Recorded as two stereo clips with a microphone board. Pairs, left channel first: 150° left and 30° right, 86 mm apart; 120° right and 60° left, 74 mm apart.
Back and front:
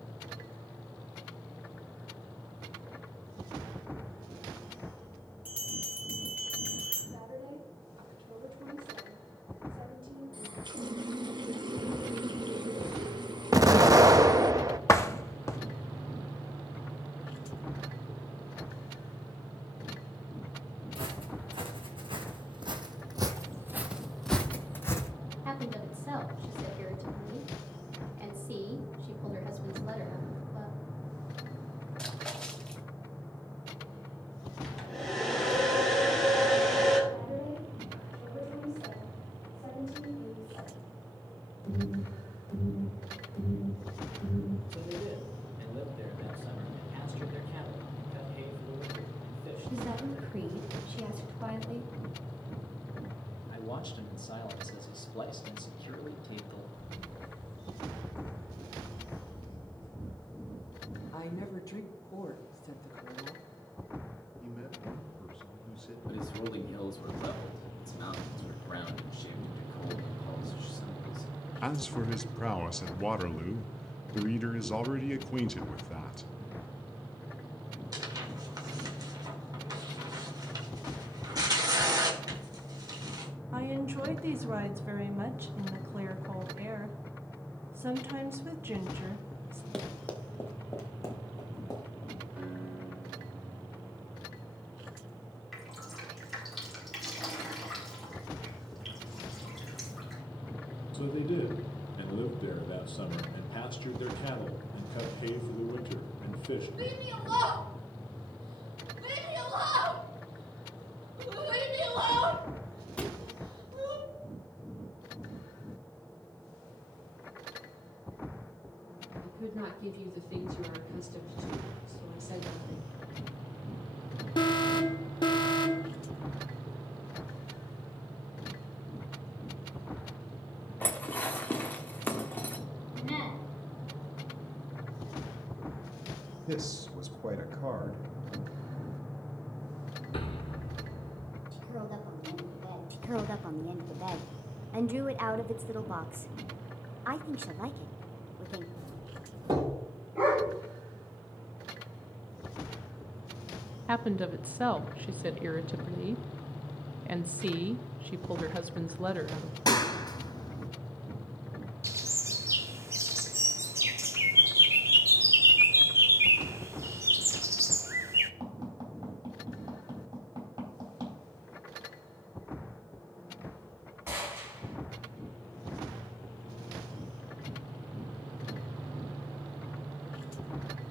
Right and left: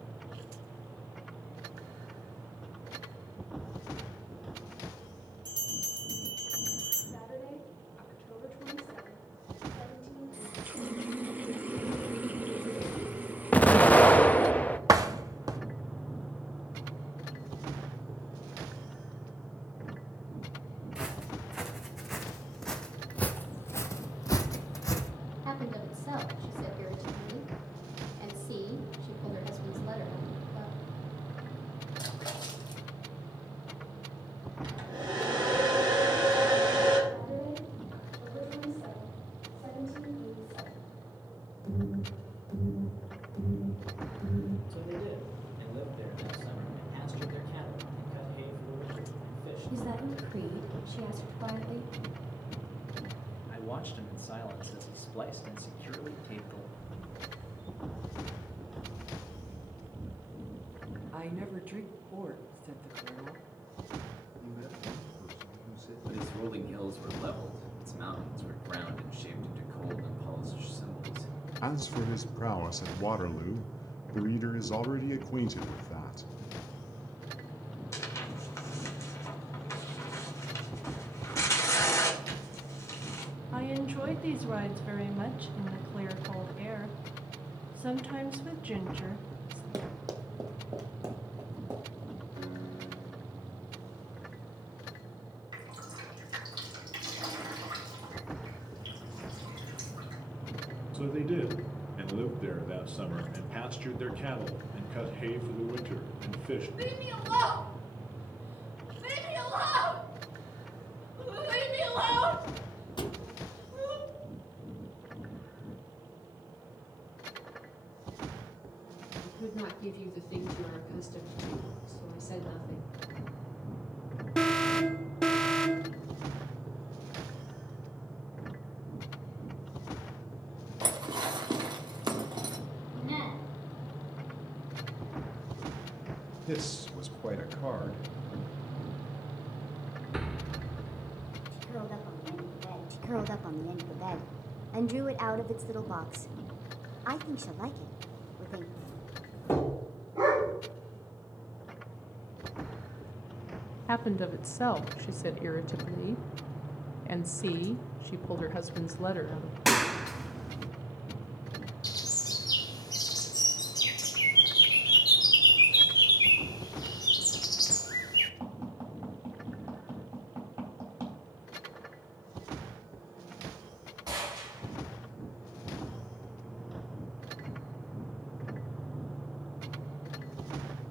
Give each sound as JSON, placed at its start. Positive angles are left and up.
{"t": 5.5, "sound": "a bell", "azimuth_deg": 45, "distance_m": 4.0}
{"t": 7.1, "sound": "a woman speaking", "azimuth_deg": -50, "distance_m": 1.8}
{"t": 10.3, "sound": "a running tap", "azimuth_deg": -5, "distance_m": 0.7}
{"t": 13.5, "sound": "an explosion", "azimuth_deg": -60, "distance_m": 0.6}
{"t": 14.9, "sound": "a door slam", "azimuth_deg": 95, "distance_m": 0.8}
{"t": 20.9, "sound": "footsteps", "azimuth_deg": -20, "distance_m": 3.0}
{"t": 25.4, "sound": "a woman speaking", "azimuth_deg": 30, "distance_m": 2.5}
{"t": 32.0, "sound": "a splash", "azimuth_deg": -130, "distance_m": 1.4}
{"t": 34.6, "sound": "a hair dryer", "azimuth_deg": 60, "distance_m": 3.0}
{"t": 37.1, "sound": "a woman speaking", "azimuth_deg": 90, "distance_m": 6.0}
{"t": 41.6, "sound": "an alarm", "azimuth_deg": 90, "distance_m": 6.0}
{"t": 44.7, "sound": "a man speaking", "azimuth_deg": 35, "distance_m": 2.0}
{"t": 49.7, "sound": "a woman speaking", "azimuth_deg": 40, "distance_m": 1.9}
{"t": 53.5, "sound": "a man speaking", "azimuth_deg": 175, "distance_m": 1.4}
{"t": 56.7, "sound": "a camera shutter", "azimuth_deg": 120, "distance_m": 2.0}
{"t": 61.1, "sound": "a woman speaking", "azimuth_deg": 120, "distance_m": 1.1}
{"t": 64.4, "sound": "a man speaking", "azimuth_deg": 70, "distance_m": 1.4}
{"t": 66.1, "sound": "a man speaking", "azimuth_deg": 115, "distance_m": 1.4}
{"t": 71.6, "sound": "a man speaking", "azimuth_deg": -125, "distance_m": 0.7}
{"t": 77.9, "sound": "tearing paper", "azimuth_deg": -70, "distance_m": 2.0}
{"t": 83.5, "sound": "a woman speaking", "azimuth_deg": 5, "distance_m": 1.0}
{"t": 89.7, "sound": "running footsteps", "azimuth_deg": 70, "distance_m": 1.2}
{"t": 92.4, "sound": "a guitar", "azimuth_deg": 45, "distance_m": 5.5}
{"t": 95.5, "sound": "dripping", "azimuth_deg": 60, "distance_m": 4.5}
{"t": 100.9, "sound": "a man speaking", "azimuth_deg": 135, "distance_m": 1.4}
{"t": 106.8, "sound": "a shout", "azimuth_deg": 0, "distance_m": 3.0}
{"t": 113.0, "sound": "a thud", "azimuth_deg": -135, "distance_m": 0.9}
{"t": 119.2, "sound": "a woman speaking", "azimuth_deg": -85, "distance_m": 3.5}
{"t": 124.4, "sound": "an alarm", "azimuth_deg": 160, "distance_m": 1.0}
{"t": 130.8, "sound": "dishes clattering", "azimuth_deg": 80, "distance_m": 1.2}
{"t": 132.9, "sound": "a woman speaking", "azimuth_deg": 70, "distance_m": 6.0}
{"t": 136.5, "sound": "a man speaking", "azimuth_deg": -35, "distance_m": 1.1}
{"t": 140.1, "sound": "an explosion", "azimuth_deg": 145, "distance_m": 1.0}
{"t": 141.5, "sound": "a woman speaking", "azimuth_deg": -55, "distance_m": 3.0}
{"t": 142.9, "sound": "a woman speaking", "azimuth_deg": 25, "distance_m": 0.5}
{"t": 148.8, "sound": "a doorbell", "azimuth_deg": -65, "distance_m": 4.5}
{"t": 150.2, "sound": "a dog barking", "azimuth_deg": 45, "distance_m": 5.5}
{"t": 153.9, "sound": "a woman speaking", "azimuth_deg": -90, "distance_m": 0.5}
{"t": 159.7, "sound": "a clap", "azimuth_deg": 150, "distance_m": 0.7}
{"t": 161.8, "sound": "a bird", "azimuth_deg": -90, "distance_m": 0.6}
{"t": 168.4, "sound": "tapping", "azimuth_deg": 10, "distance_m": 4.0}
{"t": 174.1, "sound": "a gunshot", "azimuth_deg": 35, "distance_m": 3.0}